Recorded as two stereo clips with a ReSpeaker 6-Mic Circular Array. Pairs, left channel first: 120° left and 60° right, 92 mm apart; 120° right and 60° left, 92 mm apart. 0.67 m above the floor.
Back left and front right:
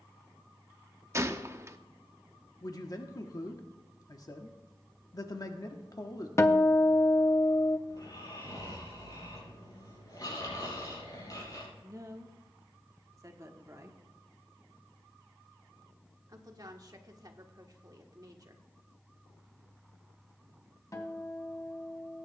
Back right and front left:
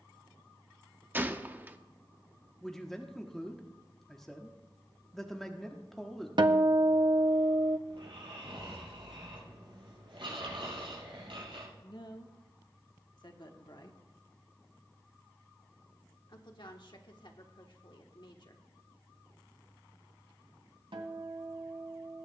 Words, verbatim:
Would you then conclude, I said, that the magnetic pole is... No, said Button-Bright. Uncle John shook his head reproachfully at the Major.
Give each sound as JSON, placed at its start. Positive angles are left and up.
{"t": 1.1, "sound": "a gunshot", "azimuth_deg": -5, "distance_m": 0.6}
{"t": 2.6, "sound": "a man speaking", "azimuth_deg": 155, "distance_m": 1.0}
{"t": 6.4, "sound": "a guitar", "azimuth_deg": 65, "distance_m": 0.6}
{"t": 7.9, "sound": "snoring", "azimuth_deg": 75, "distance_m": 5.0}
{"t": 11.8, "sound": "a woman speaking", "azimuth_deg": -105, "distance_m": 1.2}
{"t": 16.3, "sound": "a woman speaking", "azimuth_deg": -100, "distance_m": 1.3}
{"t": 20.9, "sound": "a guitar", "azimuth_deg": 70, "distance_m": 2.0}